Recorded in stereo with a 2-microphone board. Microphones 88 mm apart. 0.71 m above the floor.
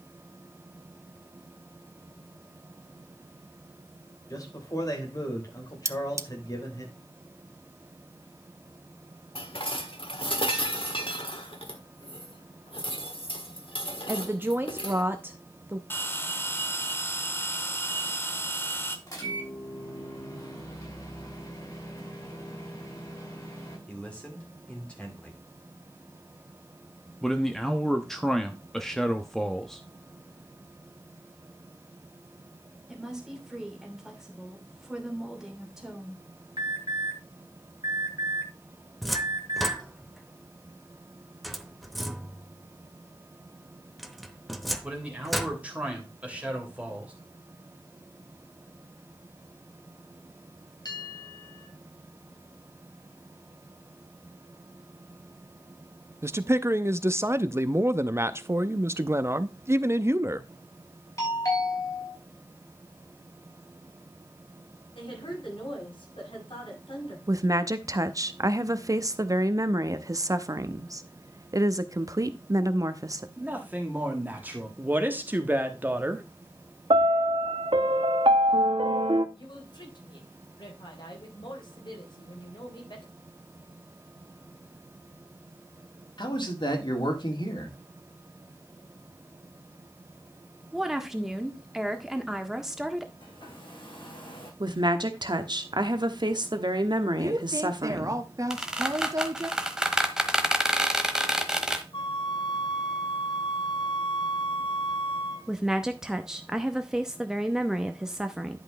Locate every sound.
4.3 s a man speaking: 40° left (ahead or behind), 3.5 m
5.8 s cutlery clinking: 35° right (ahead or behind), 0.6 m
9.3 s dishes clattering: 75° left (ahead or behind), 1.3 m
14.1 s a woman speaking: 25° right (ahead or behind), 0.7 m
15.9 s a bell: 25° left (ahead or behind), 1.1 m
19.1 s a microwave: 40° left (ahead or behind), 5.5 m
23.9 s a man speaking: 15° left (ahead or behind), 2.5 m
27.2 s a man speaking: 5° left (ahead or behind), 0.7 m
32.9 s a woman speaking: 5° right (ahead or behind), 3 m
36.6 s an alarm: 50° right (ahead or behind), 2.5 m
39.0 s a cupboard door: centre (ahead or behind), 0.7 m
44.8 s a man speaking: 15° right (ahead or behind), 3 m
50.9 s a bell: 50° left (ahead or behind), 3 m
56.2 s a man speaking: 30° right (ahead or behind), 0.6 m
61.2 s a doorbell: 40° left (ahead or behind), 5 m
65.0 s a woman speaking: 70° left (ahead or behind), 6 m
67.3 s a woman speaking: 40° right (ahead or behind), 0.7 m
73.4 s a man speaking: 20° right (ahead or behind), 1.8 m
74.8 s a woman speaking: 20° right (ahead or behind), 1.2 m
76.9 s a piano: 75° right (ahead or behind), 0.8 m
79.3 s a woman speaking: 60° left (ahead or behind), 3.5 m
86.2 s a man speaking: 60° left (ahead or behind), 2 m
90.7 s a woman speaking: 5° right (ahead or behind), 1.4 m
93.2 s a hair dryer: 65° left (ahead or behind), 6.5 m
94.6 s a woman speaking: 55° right (ahead or behind), 1.1 m
97.2 s a woman speaking: 40° right (ahead or behind), 1.4 m
98.5 s a squeak: 5° right (ahead or behind), 1.1 m
101.9 s a flute: 85° left, 1.8 m
105.5 s a woman speaking: 5° right (ahead or behind), 0.8 m